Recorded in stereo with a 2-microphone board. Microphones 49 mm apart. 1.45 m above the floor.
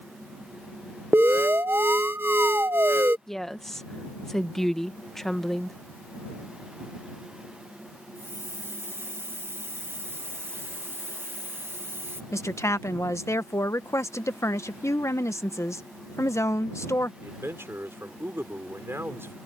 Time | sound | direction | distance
1.1 | an alarm | 55° right (ahead or behind) | ?
3.3 | a woman speaking | 5° left (ahead or behind) | ?
8.2 | a hiss | 55° right (ahead or behind) | ?
12.3 | a woman speaking | 85° left | ?
17.2 | a man speaking | 60° right (ahead or behind) | ?